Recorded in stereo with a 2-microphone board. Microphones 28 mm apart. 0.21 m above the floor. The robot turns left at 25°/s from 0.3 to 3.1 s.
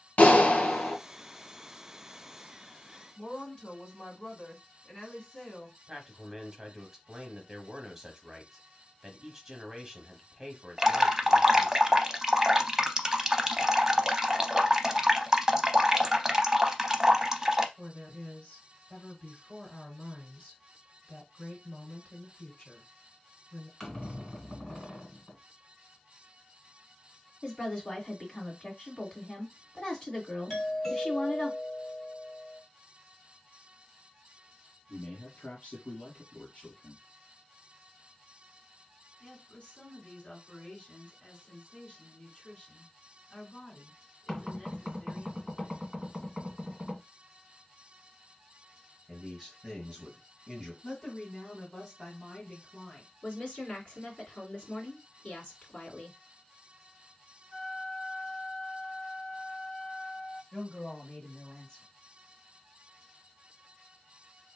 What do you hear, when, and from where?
0.2 s a clap: 55° left (ahead or behind), 1.4 m; by 1.0 s 50° left (ahead or behind), 1.4 m
3.2 s a woman speaking: 30° left (ahead or behind), 2 m
5.9 s a man speaking: 15° right (ahead or behind), 1.0 m
10.8 s dripping: 15° right (ahead or behind), 0.5 m
17.8 s a woman speaking: 35° left (ahead or behind), 2.5 m
23.8 s a squeak: 20° left (ahead or behind), 1.4 m
27.4 s a woman speaking: 40° left (ahead or behind), 2.0 m
30.5 s a doorbell: 15° left (ahead or behind), 1.8 m
34.9 s a man speaking: 45° left (ahead or behind), 1.6 m
39.2 s a woman speaking: 30° left (ahead or behind), 2.5 m
44.3 s knocking: 15° left (ahead or behind), 1.9 m
49.1 s a man speaking: 15° left (ahead or behind), 1.8 m
50.8 s a woman speaking: 20° left (ahead or behind), 1.8 m
53.2 s a woman speaking: 40° left (ahead or behind), 2 m
57.5 s a flute: 25° left (ahead or behind), 2 m
60.5 s a man speaking: 25° left (ahead or behind), 1.3 m